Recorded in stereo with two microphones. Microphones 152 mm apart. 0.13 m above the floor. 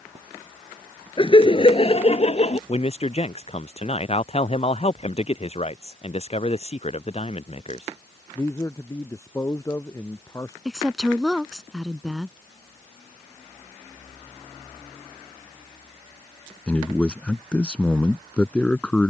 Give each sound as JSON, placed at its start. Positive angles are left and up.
{"t": 1.2, "sound": "laughter", "side_deg": 35}
{"t": 2.7, "sound": "a man speaking", "side_deg": 40}
{"t": 8.3, "sound": "a man speaking", "side_deg": 20}
{"t": 10.7, "sound": "a woman speaking", "side_deg": 0}
{"t": 16.7, "sound": "a man speaking", "side_deg": 10}